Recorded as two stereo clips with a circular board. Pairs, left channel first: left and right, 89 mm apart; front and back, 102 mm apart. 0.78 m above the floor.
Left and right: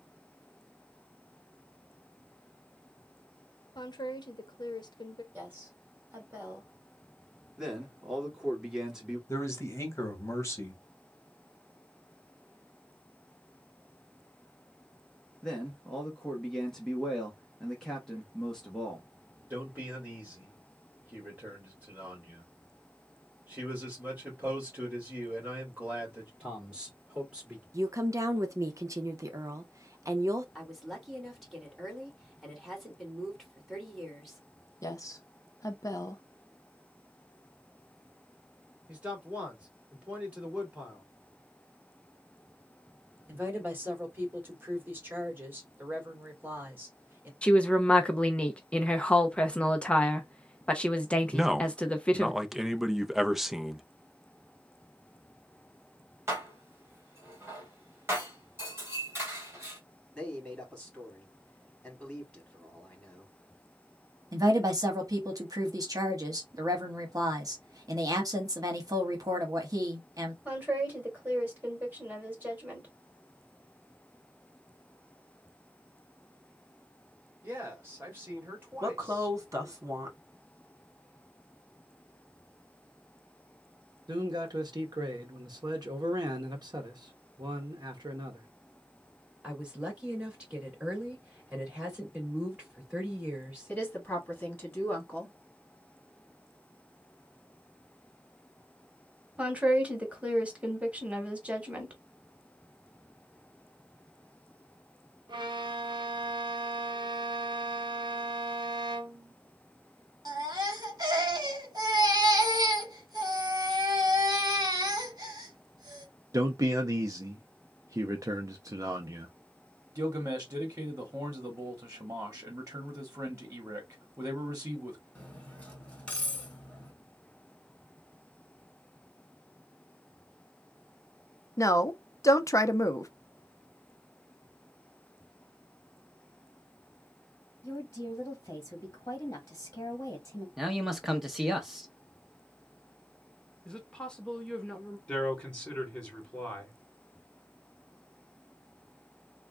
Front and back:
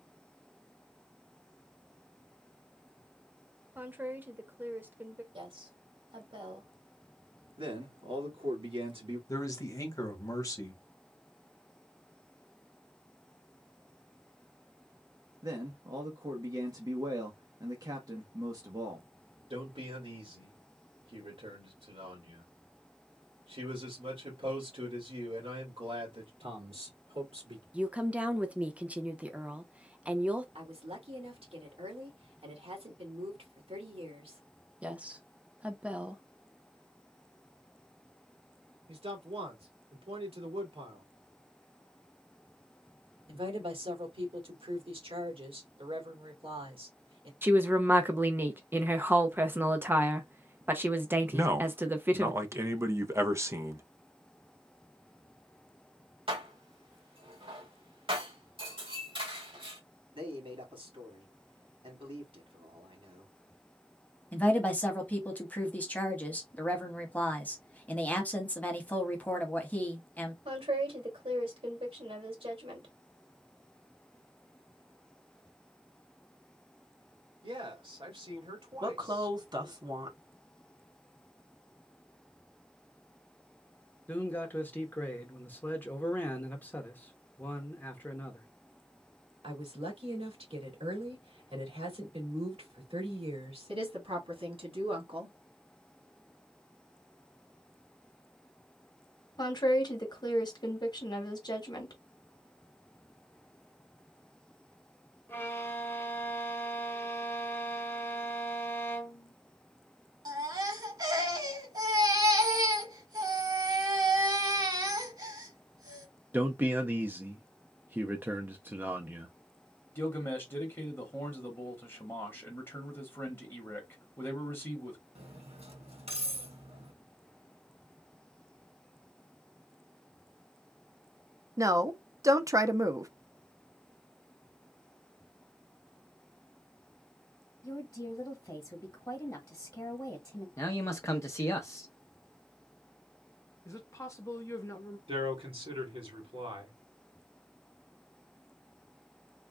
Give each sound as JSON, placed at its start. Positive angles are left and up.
{"t": 3.8, "sound": "a woman speaking", "azimuth_deg": 110, "distance_m": 0.9}
{"t": 5.3, "sound": "a woman speaking", "azimuth_deg": -155, "distance_m": 2.5}
{"t": 7.6, "sound": "a man speaking", "azimuth_deg": -175, "distance_m": 2.0}
{"t": 9.3, "sound": "a man speaking", "azimuth_deg": 45, "distance_m": 1.3}
{"t": 15.4, "sound": "a man speaking", "azimuth_deg": 170, "distance_m": 0.9}
{"t": 19.5, "sound": "a man speaking", "azimuth_deg": -160, "distance_m": 1.9}
{"t": 26.4, "sound": "a man speaking", "azimuth_deg": -165, "distance_m": 2.0}
{"t": 27.7, "sound": "a woman speaking", "azimuth_deg": -110, "distance_m": 0.8}
{"t": 30.6, "sound": "a woman speaking", "azimuth_deg": 180, "distance_m": 2.0}
{"t": 34.8, "sound": "a woman speaking", "azimuth_deg": 110, "distance_m": 0.8}
{"t": 38.9, "sound": "a man speaking", "azimuth_deg": -165, "distance_m": 2.0}
{"t": 43.3, "sound": "a woman speaking", "azimuth_deg": -155, "distance_m": 1.6}
{"t": 47.4, "sound": "a woman speaking", "azimuth_deg": 145, "distance_m": 0.6}
{"t": 51.3, "sound": "a man speaking", "azimuth_deg": -175, "distance_m": 0.6}
{"t": 56.3, "sound": "dishes clattering", "azimuth_deg": -150, "distance_m": 1.8}
{"t": 60.1, "sound": "a man speaking", "azimuth_deg": 170, "distance_m": 2.5}
{"t": 64.3, "sound": "a woman speaking", "azimuth_deg": -70, "distance_m": 1.2}
{"t": 70.5, "sound": "a woman speaking", "azimuth_deg": -160, "distance_m": 2.5}
{"t": 77.4, "sound": "a man speaking", "azimuth_deg": -155, "distance_m": 1.8}
{"t": 78.8, "sound": "a woman speaking", "azimuth_deg": -140, "distance_m": 1.8}
{"t": 84.1, "sound": "a man speaking", "azimuth_deg": -70, "distance_m": 0.8}
{"t": 89.4, "sound": "a woman speaking", "azimuth_deg": -165, "distance_m": 2.5}
{"t": 93.7, "sound": "a woman speaking", "azimuth_deg": 165, "distance_m": 2.0}
{"t": 99.4, "sound": "a woman speaking", "azimuth_deg": -20, "distance_m": 1.3}
{"t": 105.3, "sound": "a violin", "azimuth_deg": -65, "distance_m": 0.9}
{"t": 110.2, "sound": "a baby crying", "azimuth_deg": -130, "distance_m": 1.5}
{"t": 116.3, "sound": "a man speaking", "azimuth_deg": -120, "distance_m": 0.5}
{"t": 120.0, "sound": "a man speaking", "azimuth_deg": -55, "distance_m": 1.3}
{"t": 125.2, "sound": "cutlery clinking", "azimuth_deg": 170, "distance_m": 2.5}
{"t": 131.6, "sound": "a woman speaking", "azimuth_deg": 130, "distance_m": 0.6}
{"t": 137.6, "sound": "a woman speaking", "azimuth_deg": 50, "distance_m": 1.4}
{"t": 140.6, "sound": "a man speaking", "azimuth_deg": -5, "distance_m": 0.8}
{"t": 143.7, "sound": "a woman speaking", "azimuth_deg": 20, "distance_m": 1.1}
{"t": 145.1, "sound": "a man speaking", "azimuth_deg": 170, "distance_m": 2.5}